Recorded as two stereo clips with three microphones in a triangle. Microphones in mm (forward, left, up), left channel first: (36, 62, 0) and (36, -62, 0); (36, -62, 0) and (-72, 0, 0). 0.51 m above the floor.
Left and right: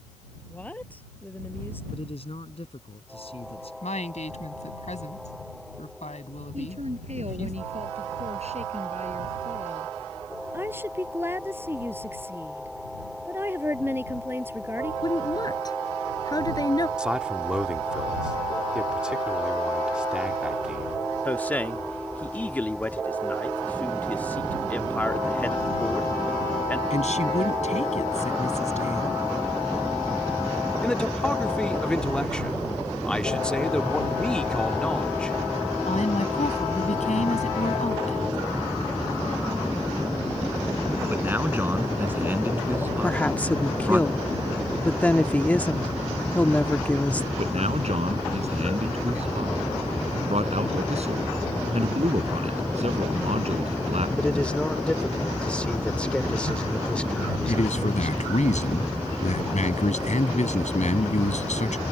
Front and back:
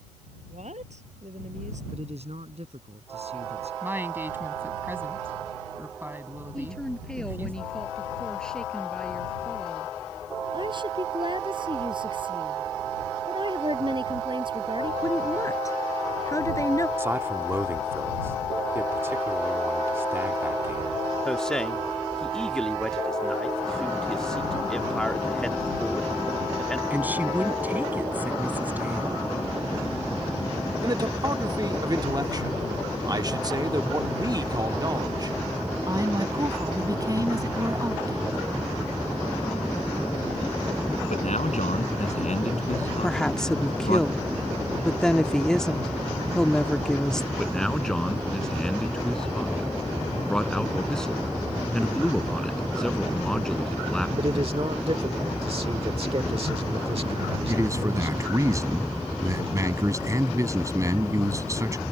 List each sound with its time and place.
0.5 s a woman speaking: 170° left; by 1.8 s 160° left
1.9 s a man speaking: 125° left
3.8 s a woman speaking: 80° left
6.5 s a woman speaking: 115° right
10.5 s a woman speaking: 160° right
15.0 s a woman speaking: 35° left
17.0 s a man speaking: 165° right
21.2 s a man speaking: 45° left
26.9 s a woman speaking: 75° left
30.8 s a man speaking: 165° left
35.9 s a woman speaking: 90° left
41.1 s a man speaking: 15° right
43.0 s a woman speaking: 45° left
47.4 s a man speaking: 115° right
54.2 s a man speaking: 170° left
57.5 s a man speaking: 90° left